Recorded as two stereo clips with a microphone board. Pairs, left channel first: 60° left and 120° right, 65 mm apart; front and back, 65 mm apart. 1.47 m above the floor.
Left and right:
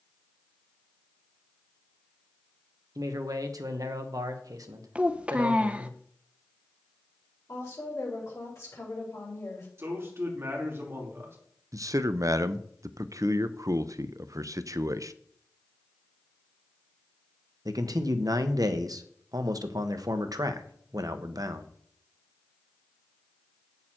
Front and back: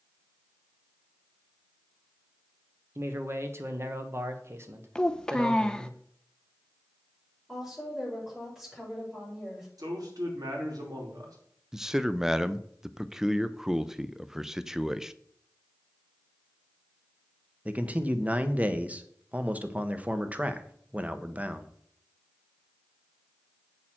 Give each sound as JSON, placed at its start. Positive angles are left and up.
{"t": 3.0, "sound": "a man speaking", "azimuth_deg": -130, "distance_m": 1.2}
{"t": 5.0, "sound": "a child speaking", "azimuth_deg": -70, "distance_m": 0.5}
{"t": 7.5, "sound": "a woman speaking", "azimuth_deg": 100, "distance_m": 5.0}
{"t": 9.8, "sound": "a man speaking", "azimuth_deg": -170, "distance_m": 2.5}
{"t": 11.7, "sound": "a man speaking", "azimuth_deg": -95, "distance_m": 0.5}
{"t": 17.6, "sound": "a man speaking", "azimuth_deg": -110, "distance_m": 0.9}